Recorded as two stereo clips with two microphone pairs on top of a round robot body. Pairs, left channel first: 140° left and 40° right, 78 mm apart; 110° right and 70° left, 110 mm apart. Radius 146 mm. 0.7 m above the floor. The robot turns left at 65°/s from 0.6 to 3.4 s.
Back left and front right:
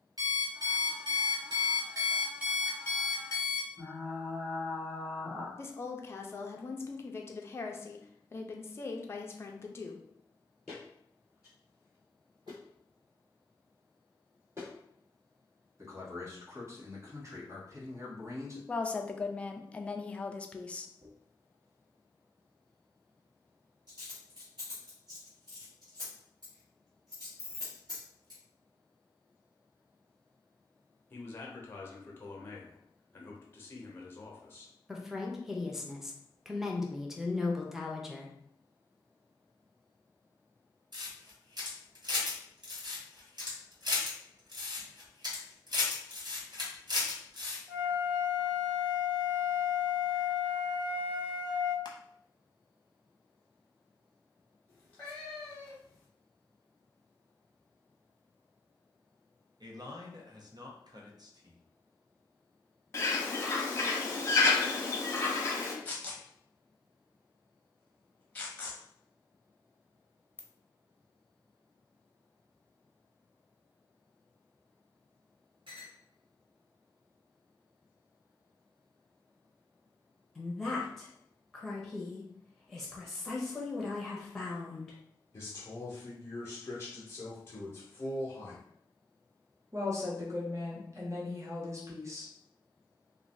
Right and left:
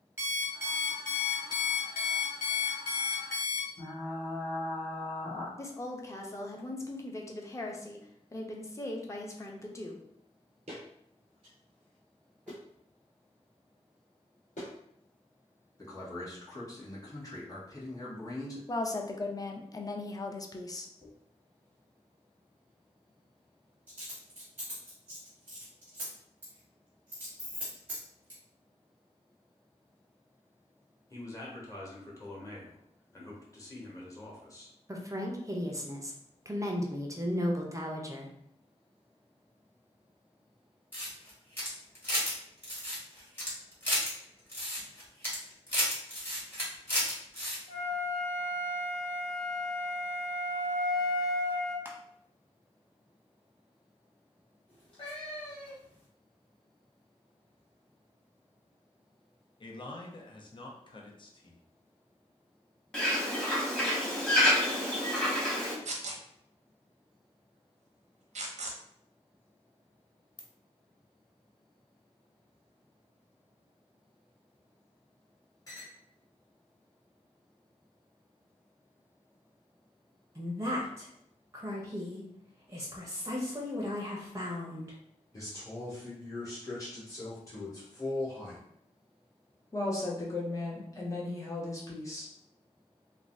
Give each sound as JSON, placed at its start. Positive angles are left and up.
{"t": 0.2, "sound": "an alarm clock", "azimuth_deg": 5, "distance_m": 1.1}
{"t": 3.8, "sound": "frying", "azimuth_deg": -120, "distance_m": 1.8}
{"t": 5.6, "sound": "a woman speaking", "azimuth_deg": -170, "distance_m": 0.6}
{"t": 10.7, "sound": "footsteps", "azimuth_deg": 50, "distance_m": 1.0}
{"t": 15.8, "sound": "a man speaking", "azimuth_deg": -65, "distance_m": 1.3}
{"t": 18.7, "sound": "a woman speaking", "azimuth_deg": -155, "distance_m": 0.5}
{"t": 21.0, "sound": "a dropped coin", "azimuth_deg": -5, "distance_m": 0.7}
{"t": 27.4, "sound": "keys jangling", "azimuth_deg": -170, "distance_m": 0.9}
{"t": 31.1, "sound": "a man speaking", "azimuth_deg": -165, "distance_m": 1.1}
{"t": 34.9, "sound": "a woman speaking", "azimuth_deg": 45, "distance_m": 0.7}
{"t": 40.9, "sound": "a camera shutter", "azimuth_deg": -35, "distance_m": 1.8}
{"t": 47.7, "sound": "a flute", "azimuth_deg": -110, "distance_m": 0.9}
{"t": 51.9, "sound": "crushing", "azimuth_deg": 135, "distance_m": 0.7}
{"t": 54.7, "sound": "a cat meowing", "azimuth_deg": -155, "distance_m": 0.6}
{"t": 59.6, "sound": "a man speaking", "azimuth_deg": -65, "distance_m": 0.8}
{"t": 62.9, "sound": "a bird", "azimuth_deg": 165, "distance_m": 1.1}
{"t": 65.8, "sound": "tearing paper", "azimuth_deg": 65, "distance_m": 0.6}
{"t": 70.4, "sound": "a ringtone", "azimuth_deg": -155, "distance_m": 0.6}
{"t": 75.7, "sound": "a clink", "azimuth_deg": -50, "distance_m": 1.4}
{"t": 80.3, "sound": "a woman speaking", "azimuth_deg": 60, "distance_m": 0.9}
{"t": 85.3, "sound": "a man speaking", "azimuth_deg": -170, "distance_m": 1.0}
{"t": 89.7, "sound": "a woman speaking", "azimuth_deg": -60, "distance_m": 0.9}